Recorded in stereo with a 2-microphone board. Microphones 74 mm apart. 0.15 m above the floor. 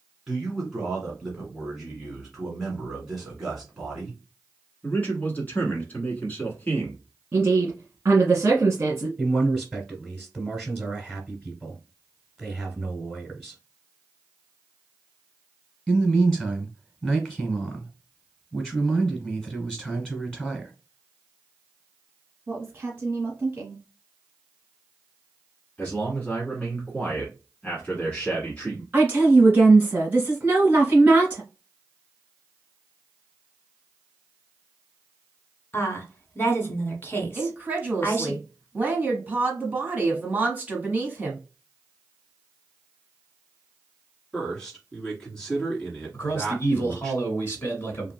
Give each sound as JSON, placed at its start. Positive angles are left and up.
{"t": 0.3, "sound": "a man speaking", "side_deg": -5, "distance_m": 1.6}
{"t": 4.8, "sound": "a man speaking", "side_deg": 25, "distance_m": 1.3}
{"t": 7.3, "sound": "a woman speaking", "side_deg": -35, "distance_m": 1.7}
{"t": 9.2, "sound": "a man speaking", "side_deg": 0, "distance_m": 1.1}
{"t": 15.9, "sound": "a man speaking", "side_deg": 10, "distance_m": 1.5}
{"t": 22.5, "sound": "a woman speaking", "side_deg": -25, "distance_m": 1.5}
{"t": 25.8, "sound": "a man speaking", "side_deg": 15, "distance_m": 1.4}
{"t": 28.9, "sound": "a woman speaking", "side_deg": -25, "distance_m": 1.9}
{"t": 35.7, "sound": "a woman speaking", "side_deg": 30, "distance_m": 1.1}
{"t": 37.4, "sound": "a woman speaking", "side_deg": -25, "distance_m": 1.2}
{"t": 44.3, "sound": "a man speaking", "side_deg": 10, "distance_m": 2.0}
{"t": 46.1, "sound": "a man speaking", "side_deg": 30, "distance_m": 1.6}